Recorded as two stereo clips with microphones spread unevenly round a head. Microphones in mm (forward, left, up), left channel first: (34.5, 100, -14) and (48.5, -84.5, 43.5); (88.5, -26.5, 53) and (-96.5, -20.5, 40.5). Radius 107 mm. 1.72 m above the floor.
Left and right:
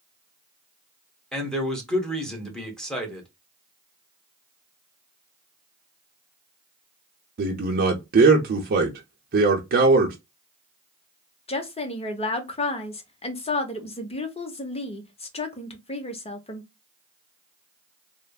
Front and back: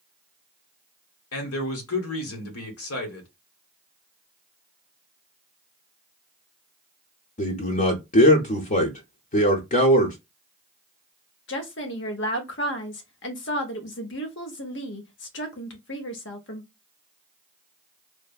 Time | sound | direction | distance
1.3 | a man speaking | 5° left | 1.3 m
7.4 | a man speaking | 50° right | 0.7 m
11.5 | a woman speaking | 30° left | 0.9 m